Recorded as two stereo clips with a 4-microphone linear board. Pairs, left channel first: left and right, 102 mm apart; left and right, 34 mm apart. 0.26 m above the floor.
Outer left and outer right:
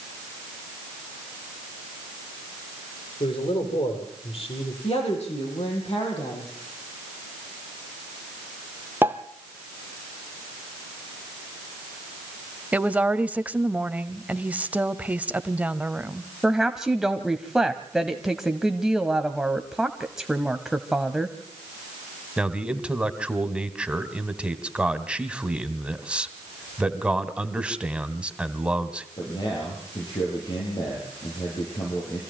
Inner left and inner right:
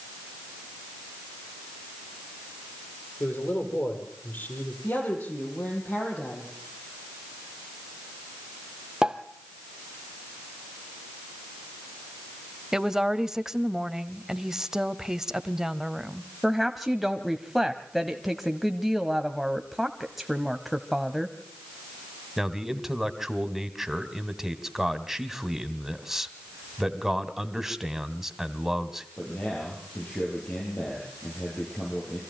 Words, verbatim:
There's a little boy. You see the... the other two were in paradise. It was already six in the morning, and he still paced up and down the room. Perhaps you don't reflect that it takes a good deal out of our pockets, remarked her father. Now the intellectual nature imitates God chiefly in this, that God understands and loves. But now, since you have again met and have become more intimate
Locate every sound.
3.2 s a man speaking: 70° left (ahead or behind), 8 m
4.8 s a woman speaking: 80° left, 9.5 m
9.0 s a pop: 20° right (ahead or behind), 2 m
12.7 s a woman speaking: 15° right (ahead or behind), 1.0 m
16.4 s a woman speaking: 5° right (ahead or behind), 1.1 m
22.4 s a man speaking: 10° right (ahead or behind), 1.8 m
29.2 s a man speaking: 45° left (ahead or behind), 7.5 m